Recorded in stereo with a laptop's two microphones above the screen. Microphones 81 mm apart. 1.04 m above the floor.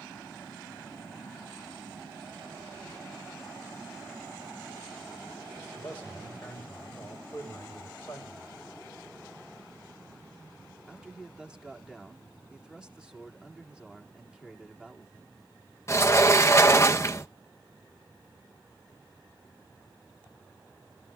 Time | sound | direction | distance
5.6 | a man speaking | 25° left (ahead or behind) | 4 m
10.9 | a man speaking | 10° right (ahead or behind) | 2 m
15.9 | a sliding door | 30° left (ahead or behind) | 0.7 m